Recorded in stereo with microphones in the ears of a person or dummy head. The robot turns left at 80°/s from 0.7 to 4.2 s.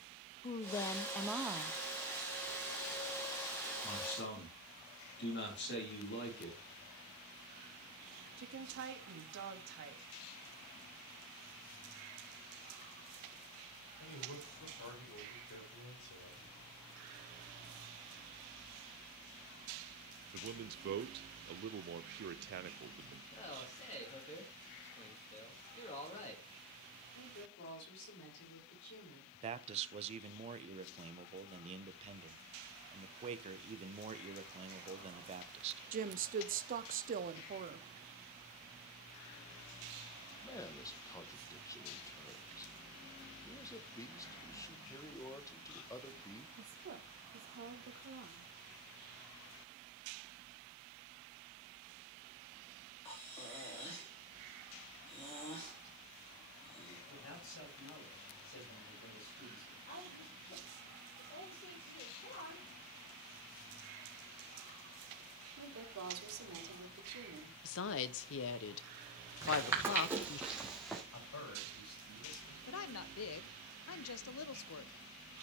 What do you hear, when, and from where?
0.4 s a woman speaking: 45° left, 0.5 m; by 1.8 s 40° right, 0.5 m
3.8 s a man speaking: 25° left (ahead or behind), 3.5 m; by 6.6 s 55° left (ahead or behind), 3.5 m
8.4 s a woman speaking: 65° right (ahead or behind), 2.0 m
14.0 s a man speaking: 75° left (ahead or behind), 6 m
20.3 s a man speaking: 55° right (ahead or behind), 0.5 m
23.3 s a man speaking: 35° left (ahead or behind), 2 m
27.1 s a woman speaking: 65° left (ahead or behind), 6.5 m
29.3 s a man speaking: 35° right (ahead or behind), 1.0 m
35.9 s a woman speaking: 45° right (ahead or behind), 0.9 m
40.4 s a man speaking: 20° left (ahead or behind), 1.2 m
46.6 s a woman speaking: 55° right (ahead or behind), 1.5 m
53.0 s breathing: 30° left (ahead or behind), 4 m
57.1 s a man speaking: 70° left (ahead or behind), 9.5 m
59.9 s a woman speaking: 45° left (ahead or behind), 7.5 m
65.6 s a woman speaking: 85° right, 4 m
67.6 s a woman speaking: 70° left (ahead or behind), 0.8 m
69.4 s footsteps: 20° right (ahead or behind), 2.5 m; by 71.0 s centre (ahead or behind), 3 m
71.1 s a man speaking: 75° left (ahead or behind), 6 m
72.7 s a woman speaking: 80° left, 0.7 m